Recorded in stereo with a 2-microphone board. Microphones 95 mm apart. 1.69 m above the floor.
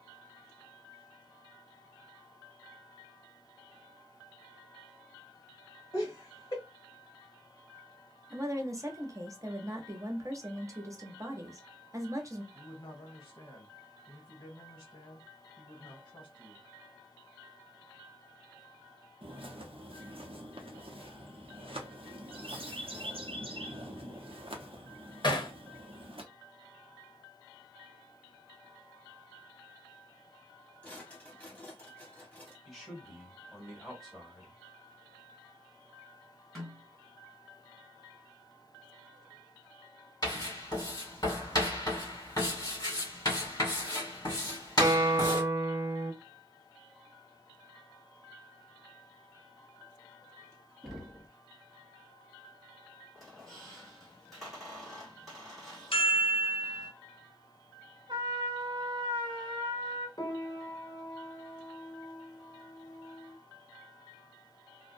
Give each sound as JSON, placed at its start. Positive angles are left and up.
{"t": 5.9, "sound": "laughter", "side_deg": 45, "distance_m": 1.3}
{"t": 8.3, "sound": "a woman speaking", "side_deg": -35, "distance_m": 0.7}
{"t": 12.5, "sound": "a man speaking", "side_deg": 50, "distance_m": 1.3}
{"t": 19.2, "sound": "a bird", "side_deg": -70, "distance_m": 0.6}
{"t": 25.2, "sound": "hammering", "side_deg": 50, "distance_m": 0.7}
{"t": 30.8, "sound": "a drawer", "side_deg": 10, "distance_m": 1.5}
{"t": 32.6, "sound": "a man speaking", "side_deg": 0, "distance_m": 1.4}
{"t": 36.5, "sound": "a snare drum", "side_deg": 0, "distance_m": 1.9}
{"t": 40.2, "sound": "writing", "side_deg": 40, "distance_m": 1.7}
{"t": 44.8, "sound": "a guitar", "side_deg": -35, "distance_m": 0.6}
{"t": 50.8, "sound": "knocking", "side_deg": -5, "distance_m": 1.6}
{"t": 53.1, "sound": "a squeak", "side_deg": 0, "distance_m": 1.4}
{"t": 55.9, "sound": "a chime", "side_deg": 75, "distance_m": 0.7}
{"t": 58.1, "sound": "a trumpet", "side_deg": -50, "distance_m": 0.7}
{"t": 60.2, "sound": "a piano", "side_deg": 40, "distance_m": 0.7}